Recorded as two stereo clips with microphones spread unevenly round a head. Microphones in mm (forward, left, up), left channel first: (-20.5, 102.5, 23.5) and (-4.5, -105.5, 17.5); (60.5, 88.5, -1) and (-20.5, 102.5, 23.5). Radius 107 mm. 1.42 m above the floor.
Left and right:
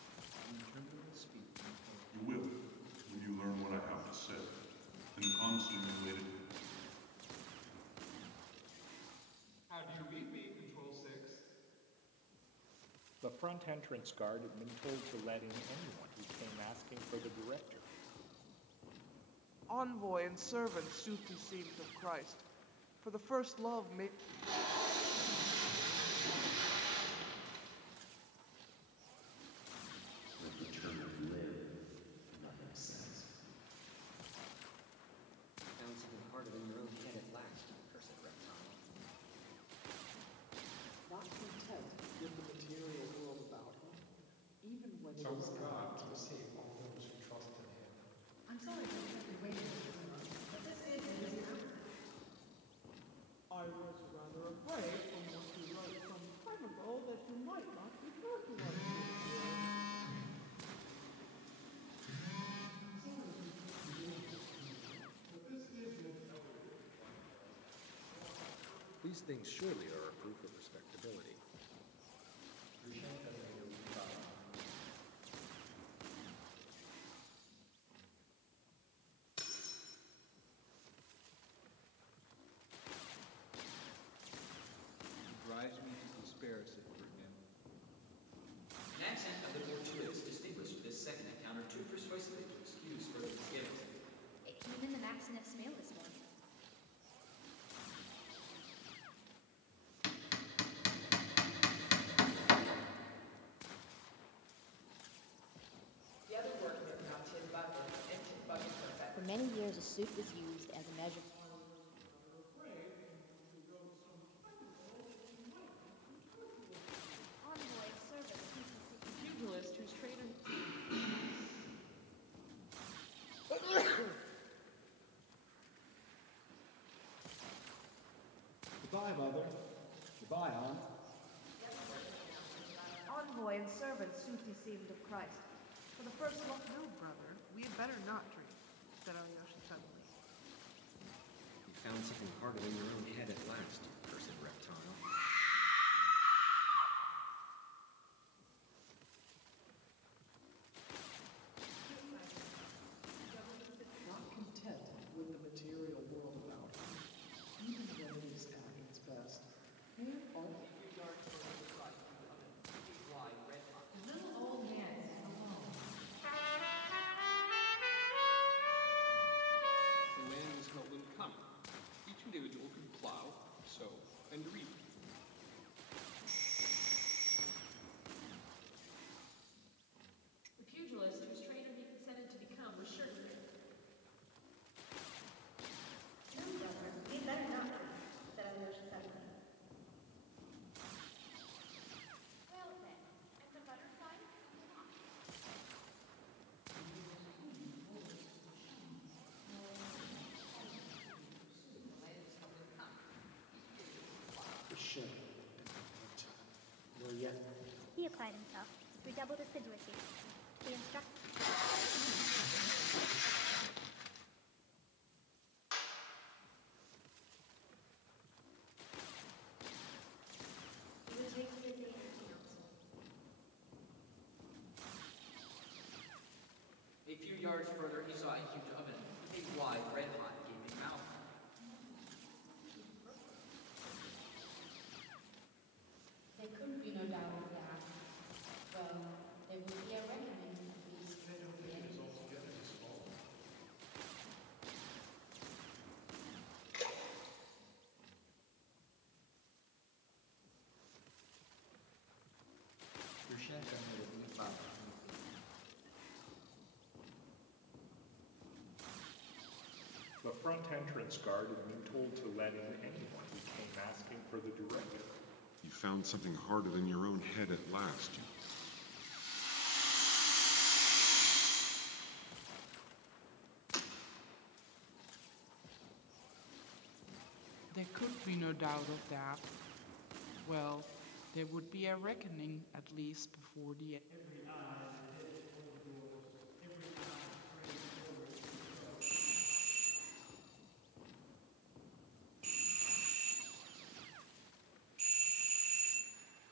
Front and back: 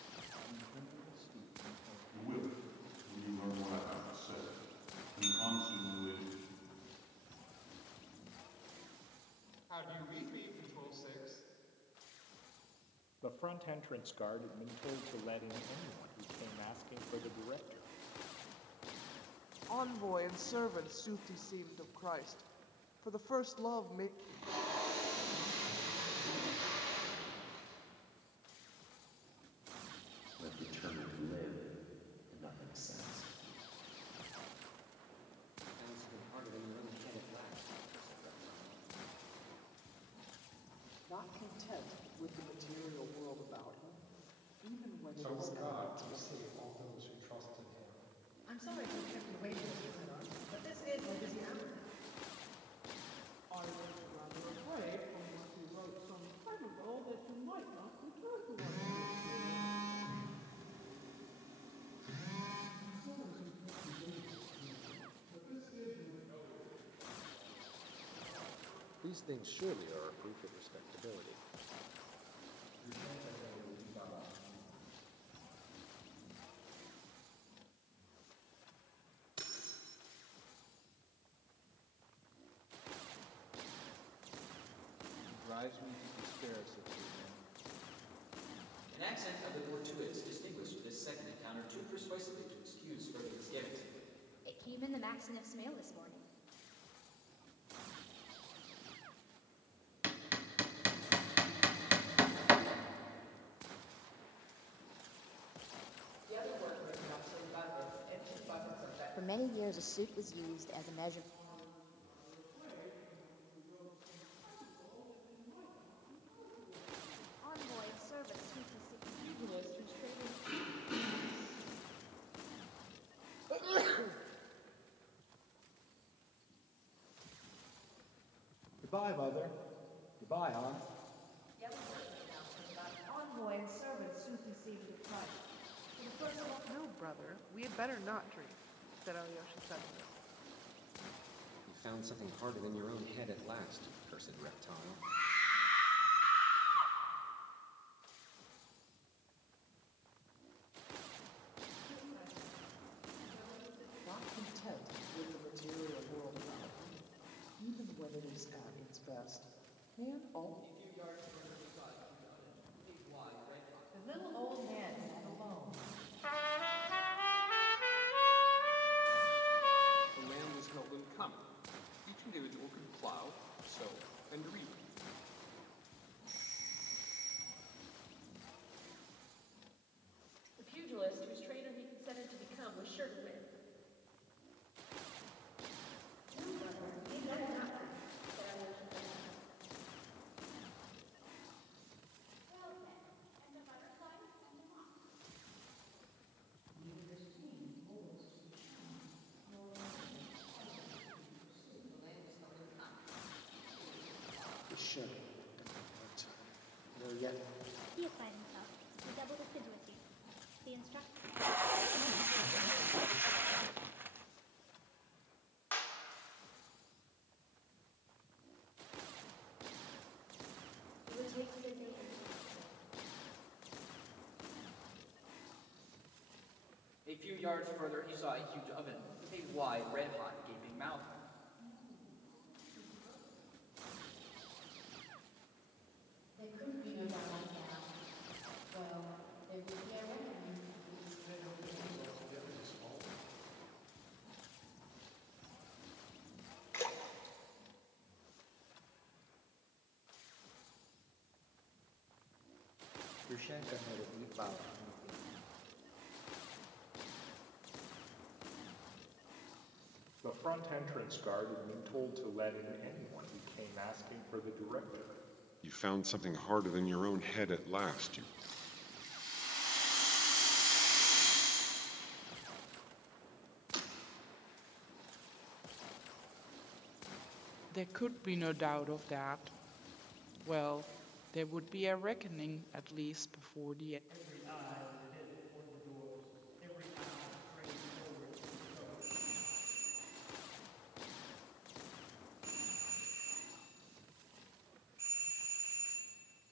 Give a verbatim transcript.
You will, when you learn what I have to say. And consummate it. How do you read me, Control six? The front entrance guard had been told to let in anyone who came asking for the director. Envoy and servant soothly seemed of Christ, for the first love made... Let the eternity live, nothing sense. Sounds to be harder than your own head at last, cursed reptile. Not content with the material world about him, even when it is God to save all those who trust in him. I'm sorry to have kept you waiting, Mister Trevor, but this is my busy hour. I was rather afraid from what you wrote some time ago that you might not return to us this year. Sorry to have kept you waiting, Trevor, but this is my elevated trial, so I have first... These things surely are a proof of respectability. Your chef has been Baba. Drives me to despair, Siegfried Yen. An accent of the fortuitous distinguished this second encounter too persuasively to excuse further misgivings. It came in the Maxineff's mail this morning. The other word written on tin buckets, and tin buckets are better. For many years, a soup was used as a measure. Envoy and servant soothly seek the pugilist whose traitor. Goodbye, Mother. Goodbye, Aunt. The other word written on tin buckets. Envoy and servant soothly seemed of Christ. For the first love. No, brother, we had better not drink, said Alyosha suddenly. You found something harder than your own head at last, you cursed reptile. Please sign your copy. Trevor will sit. Not content with the material world about him, even when it is at its best, and all. A few yards further beside you, got it. A wide red box. The little old man sat alone. The land is held in common. Each individual could plow, sow, and reap. The pugilist whose trainer he consented to become was sure to win. No, brother, we had better not drink, said Alyosha suddenly. Well then, and the butterflies sent him off. Neither his queen told us to be shunned, nor home always to be pursued. The land is held in common. Each individual could plow. The ship did not want, nor yet. He applied himself with redoubled assiduity to the instruct. He would take Sydney and be not so. A few yards further, he saw a huge oven with a wide, red-hot, gaping mouth. Oh, too perfect, said the sleepy one. There could be no doubt of that. Well, there would be a reckoning, at least. I don't think it is altogether his fault. Grushenka made a deep bow to India. The front entrance guard had been told to let in anyone who came asking for the director. You found something harder than your own head at last, you... There could be no doubt of that. Well, there would be a reckoning, at least, before the end. Every eye was bent toward the doors. Every eye strained forward to the code.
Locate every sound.
0.4 s a man speaking: 120° right, 2 m
2.1 s a man speaking: 135° right, 3.5 m
5.2 s a bell: 90° left, 3 m
9.7 s a woman speaking: 30° left, 5 m
13.2 s a man speaking: 20° right, 0.7 m
19.7 s a woman speaking: straight ahead, 0.7 m
24.2 s tape being pulled: 155° right, 4 m
30.4 s a man speaking: 120° left, 3 m
35.6 s a man speaking: 165° left, 3 m
41.0 s a woman speaking: 40° left, 3 m
45.2 s a man speaking: 150° left, 6.5 m
48.5 s a man speaking: 75° left, 5.5 m
53.5 s a woman speaking: 165° left, 1.9 m
58.6 s a phone buzzing: 125° left, 3 m
62.8 s a man speaking: 145° right, 9.5 m
66.2 s a man speaking: 160° left, 7.5 m
69.0 s a man speaking: 135° left, 0.9 m
72.8 s a man speaking: 150° right, 7.5 m
79.4 s keys jangling: 160° left, 4 m
85.3 s a man speaking: 135° left, 1.8 m
88.9 s a man speaking: 140° left, 6.5 m
94.5 s a woman speaking: 45° left, 3 m
100.0 s hammering: 105° left, 1.5 m
106.3 s a woman speaking: 155° left, 6.5 m
109.2 s a woman speaking: 30° left, 0.7 m
111.3 s a woman speaking: 145° right, 8.5 m
117.4 s a woman speaking: 40° left, 2 m
119.1 s a woman speaking: 175° right, 2.5 m
120.4 s throat clearing: 90° left, 7 m
123.5 s a sneeze: 160° left, 0.8 m
128.8 s a man speaking: 50° left, 1.6 m
131.6 s a woman speaking: 115° left, 9 m
133.1 s a woman speaking: straight behind, 2 m
136.7 s a woman speaking: 100° left, 1.0 m
141.7 s a man speaking: 135° left, 1.5 m
145.0 s a scream: 70° left, 4.5 m
151.9 s a woman speaking: 175° left, 5.5 m
154.0 s a woman speaking: 45° left, 3 m
160.6 s a man speaking: 175° left, 4 m
163.9 s a woman speaking: 110° left, 6.5 m
166.2 s a trumpet: 70° left, 1.7 m
170.2 s a man speaking: 40° left, 2 m
176.3 s a doorbell: 135° right, 0.9 m
180.6 s a woman speaking: 100° left, 5.5 m
186.3 s a woman speaking: 150° right, 7.5 m
192.5 s a woman speaking: 170° right, 5.5 m
196.7 s a woman speaking: 165° left, 8.5 m
201.9 s a man speaking: 170° left, 7.5 m
204.7 s a man speaking: 35° left, 2.5 m
208.0 s a woman speaking: 165° right, 0.8 m
211.2 s tape being pulled: 95° left, 0.6 m
215.7 s a clap: 65° left, 3 m
221.1 s a woman speaking: 130° left, 5.5 m
227.1 s a man speaking: 105° left, 4 m
231.6 s a woman speaking: 175° right, 8.5 m
236.3 s a woman speaking: 150° right, 7.5 m
241.2 s a man speaking: 140° left, 9 m
246.7 s a splash: 55° left, 2.5 m
253.3 s a man speaking: 105° left, 1.8 m
260.2 s a man speaking: 145° left, 2.5 m
265.6 s a man speaking: 80° left, 0.9 m
268.4 s a rattle: 135° left, 9 m
273.7 s breaking glass: 170° left, 1.8 m
277.7 s a woman speaking: 85° left, 0.7 m
284.1 s a man speaking: 95° left, 9 m
289.0 s a doorbell: 120° right, 0.9 m